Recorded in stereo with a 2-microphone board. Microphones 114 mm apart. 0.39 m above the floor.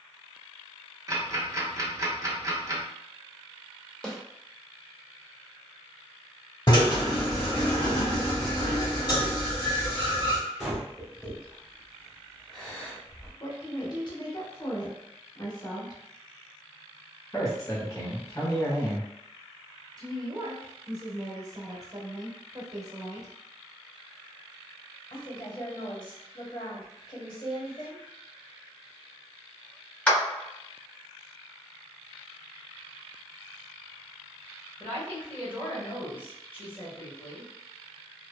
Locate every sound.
1.1 s ticking: 30° right (ahead or behind), 0.8 m
4.0 s a snare drum: 5° left (ahead or behind), 0.8 m
6.7 s a drill: 40° left (ahead or behind), 1.7 m
10.6 s breathing: 5° right (ahead or behind), 1.4 m
13.4 s a woman speaking: 40° left (ahead or behind), 1.1 m
17.3 s a man speaking: 30° left (ahead or behind), 1.5 m
20.0 s a woman speaking: 35° right (ahead or behind), 1.0 m
25.1 s a woman speaking: 45° left (ahead or behind), 1.7 m
30.1 s a clap: 10° left (ahead or behind), 1.1 m
34.8 s a woman speaking: 20° left (ahead or behind), 1.3 m